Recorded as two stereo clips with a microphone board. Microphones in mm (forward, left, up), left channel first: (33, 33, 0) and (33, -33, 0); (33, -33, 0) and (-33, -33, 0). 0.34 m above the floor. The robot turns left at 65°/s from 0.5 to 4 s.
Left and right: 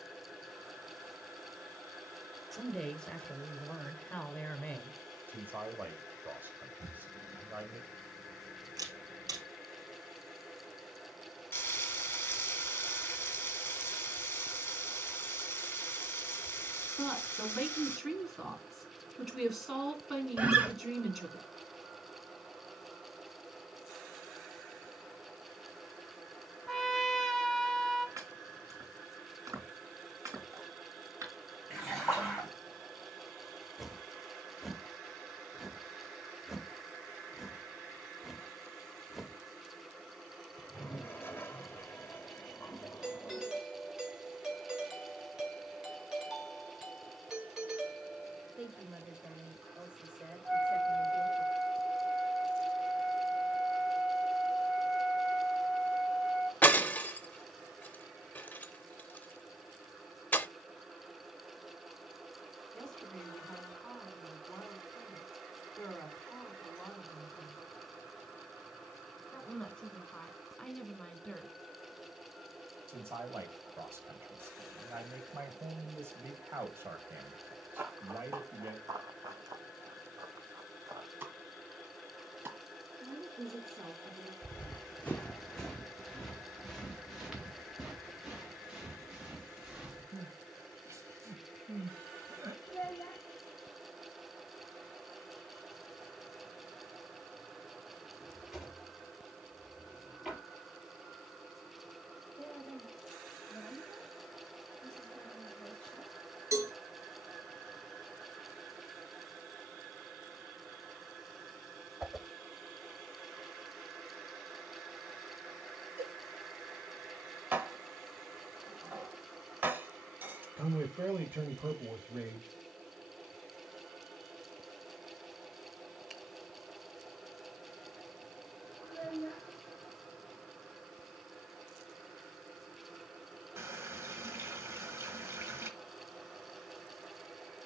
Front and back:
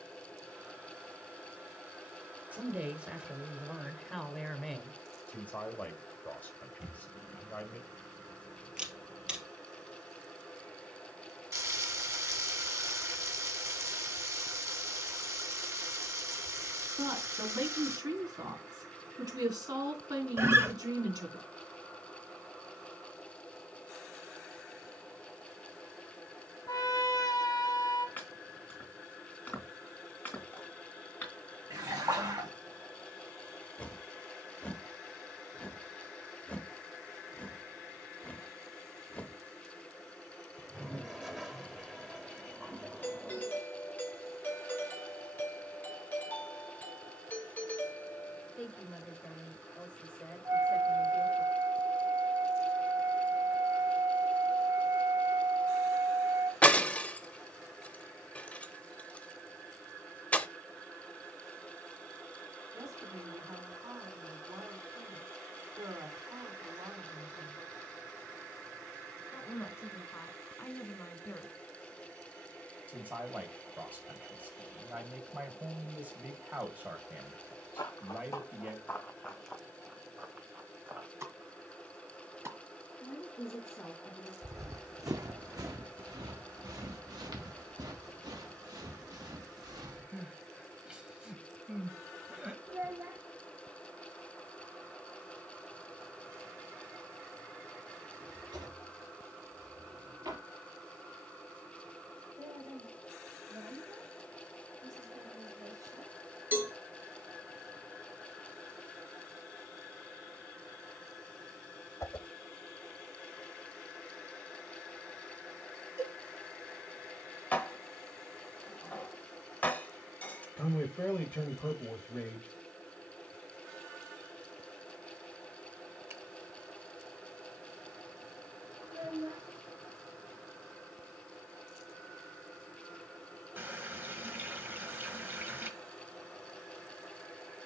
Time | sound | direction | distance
2.5 | a man speaking | straight behind | 0.9 m
5.3 | a man speaking | 55° right | 1.7 m
6.8 | a camera shutter | 100° right | 1.8 m
11.5 | frying | 140° left | 1.5 m
17.0 | a woman speaking | straight behind | 3 m
20.4 | a guitar | 145° right | 0.8 m
26.7 | a trumpet | straight ahead | 1.5 m
28.2 | chopping | 60° right | 3 m
31.7 | a splash | 175° left | 4.5 m
33.8 | a whoosh | 5° right | 0.8 m
40.6 | a toilet flushing | 105° left | 1.0 m
43.0 | a doorbell | 15° right | 1.8 m
48.6 | a woman speaking | 45° right | 1.0 m
50.5 | a flute | 175° right | 1.4 m
56.6 | breaking glass | 50° left | 0.7 m
62.7 | a woman speaking | 170° left | 2.5 m
69.3 | a woman speaking | 20° left | 1.6 m
72.9 | a man speaking | 125° right | 2.5 m
77.8 | running footsteps | 30° right | 1.6 m
81.2 | a pop | 140° right | 1.9 m
83.0 | a woman speaking | 55° right | 2.5 m
84.4 | running footsteps | 140° left | 1.0 m
90.1 | crying | 105° right | 1.3 m
92.7 | a child speaking | 140° left | 1.4 m
98.2 | a drawer | 175° right | 4.5 m
102.4 | a woman speaking | 165° left | 4 m
106.5 | a cowbell | 120° right | 1.7 m
112.0 | a whoosh | 10° right | 0.6 m
116.0 | a cowbell | 140° right | 2.5 m
117.5 | dishes clattering | 50° right | 0.9 m
120.6 | a man speaking | 55° right | 1.1 m
126.1 | a finger snap | straight behind | 0.8 m
128.8 | a child speaking | 160° left | 3.5 m
133.6 | a running tap | 125° right | 1.2 m